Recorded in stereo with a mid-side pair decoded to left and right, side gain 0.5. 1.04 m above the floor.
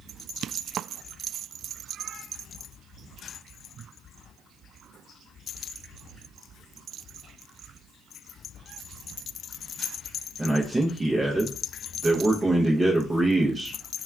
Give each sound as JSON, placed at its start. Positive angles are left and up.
{"t": 10.4, "sound": "a man speaking", "azimuth_deg": -25, "distance_m": 0.6}